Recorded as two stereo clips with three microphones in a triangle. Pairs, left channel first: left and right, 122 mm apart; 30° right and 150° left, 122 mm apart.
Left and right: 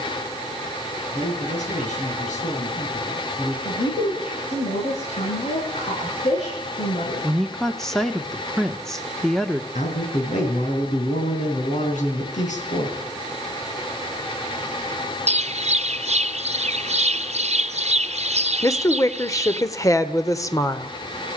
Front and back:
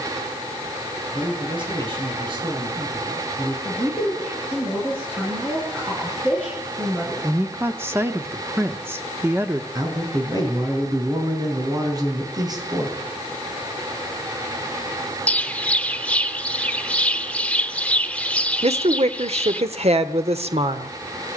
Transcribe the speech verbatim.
Don't forget the fish might be stolen from you. You can notice Jumbo caught a fish from the... When he caught sight of the prince, he uttered, I bet the Whitewater will be warmer than the waters in the East Fork. Mister Wicker shook his head with a smile.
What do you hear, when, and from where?
1.1 s a man speaking: 100° left, 7.5 m
3.6 s a woman speaking: 70° left, 9.5 m
7.2 s a woman speaking: 170° left, 1.1 m
9.8 s a man speaking: 90° left, 5 m
15.3 s a bird: 110° right, 1.0 m
18.6 s a woman speaking: 150° left, 1.4 m